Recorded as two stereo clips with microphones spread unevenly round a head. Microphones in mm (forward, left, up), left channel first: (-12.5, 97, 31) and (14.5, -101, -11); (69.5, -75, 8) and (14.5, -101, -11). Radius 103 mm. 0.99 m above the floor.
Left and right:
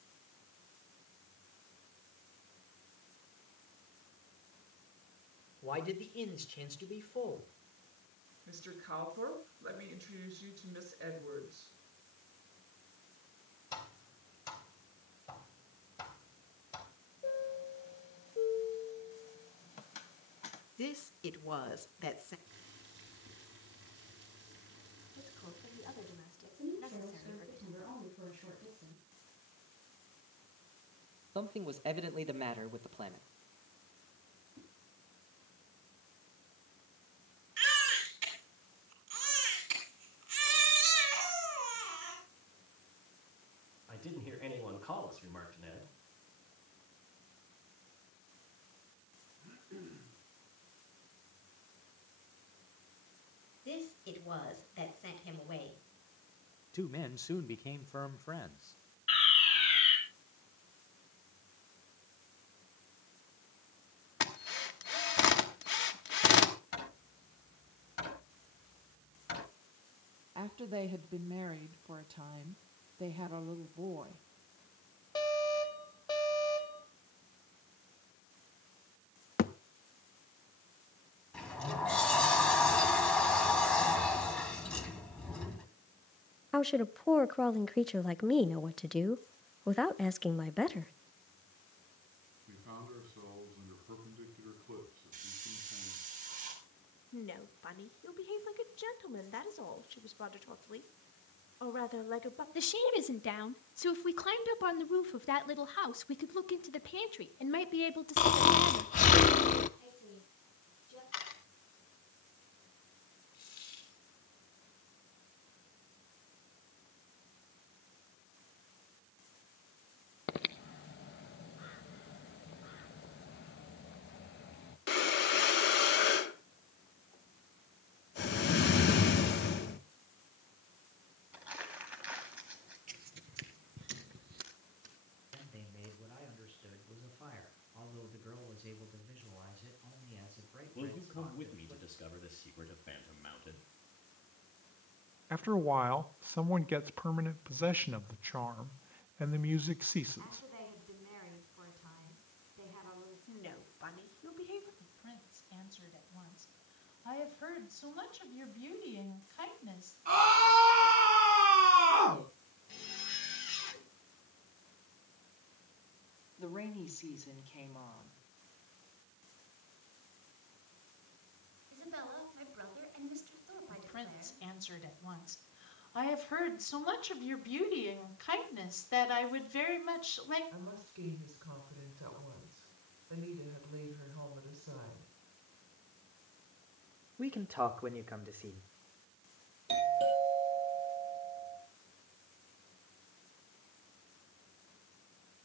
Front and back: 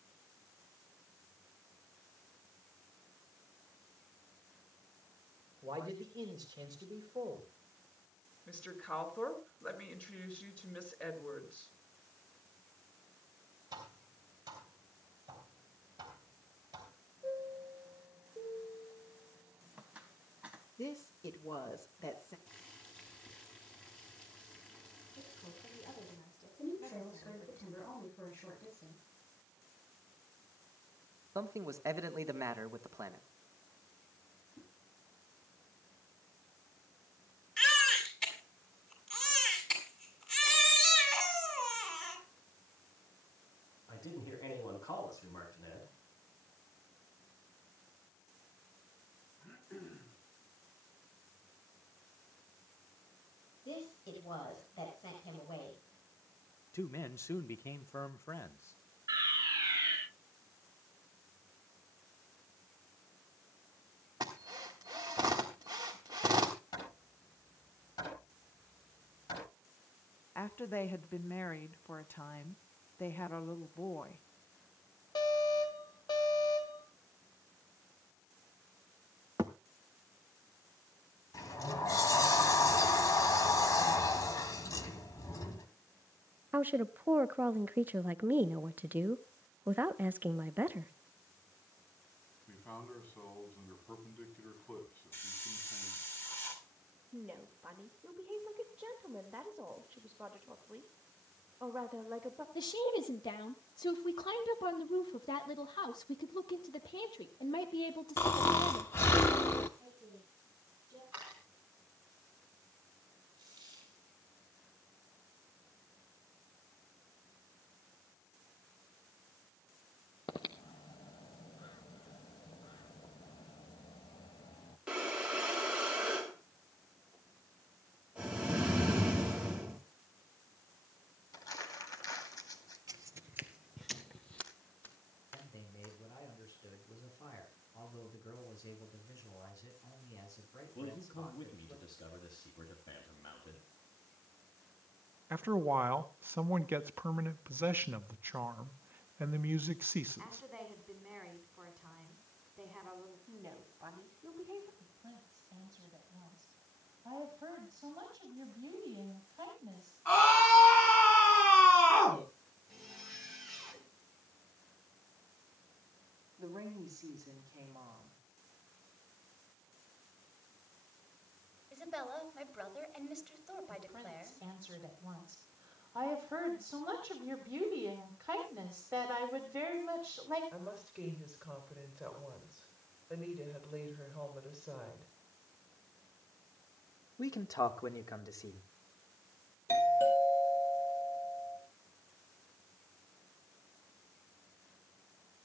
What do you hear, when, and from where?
5.6 s a man speaking: 145° left, 3 m
8.5 s a woman speaking: 45° right, 5.5 m
13.7 s tapping: 170° left, 3 m
17.2 s a chime: 115° left, 1.0 m
20.8 s a woman speaking: 90° left, 1.3 m
22.5 s boiling: 45° right, 8 m
25.2 s a woman speaking: 70° left, 4 m
26.6 s a woman speaking: 25° right, 8 m
31.4 s a man speaking: 135° right, 1.3 m
34.6 s a whoosh: 15° right, 9.5 m
37.6 s a baby crying: 50° right, 6.5 m
43.9 s a man speaking: 10° left, 9 m
49.4 s throat clearing: 30° right, 10 m
53.6 s a woman speaking: 60° left, 4.5 m
56.7 s a man speaking: 15° left, 0.8 m
59.1 s a fire alarm: 160° left, 4.5 m
64.2 s a drill: 135° left, 1.3 m
66.7 s hammering: 60° left, 8.5 m
70.3 s a woman speaking: 40° right, 0.8 m
75.2 s an alarm: 25° left, 2.5 m
79.4 s a thud: 130° left, 0.5 m
81.3 s a sliding door: 15° left, 2.5 m
86.5 s a woman speaking: 160° right, 0.7 m
92.5 s a man speaking: 35° right, 6 m
95.1 s a hiss: 30° right, 3 m
97.1 s a woman speaking: 135° left, 1.6 m
102.5 s a woman speaking: 65° left, 1.1 m
108.2 s snoring: 60° left, 0.7 m
109.8 s a woman speaking: 90° left, 9 m
111.1 s a camera shutter: 120° left, 3 m
113.3 s a dropped coin: 145° left, 6 m
120.3 s breathing: 55° left, 0.7 m
124.9 s breathing: 140° left, 1.0 m
131.3 s crumpling: 5° right, 2.5 m
132.9 s footsteps: 135° right, 1.4 m; by 136.3 s 20° right, 5 m
135.3 s a man speaking: straight ahead, 9.5 m
140.8 s a man speaking: 40° left, 2.5 m
145.3 s a man speaking: 150° right, 0.7 m
150.2 s a woman speaking: 80° right, 3 m
153.3 s a woman speaking: 130° left, 3 m
154.8 s a woman speaking: 130° left, 5 m
160.1 s a scream: 30° right, 8.5 m
162.7 s a zipper: 130° left, 1.2 m
166.4 s a woman speaking: 160° left, 2.5 m
171.7 s a woman speaking: 70° right, 4 m
173.7 s a woman speaking: 130° left, 3 m
180.5 s a woman speaking: 70° right, 3.5 m
187.2 s a man speaking: 10° right, 1.4 m
189.7 s a doorbell: 20° right, 6 m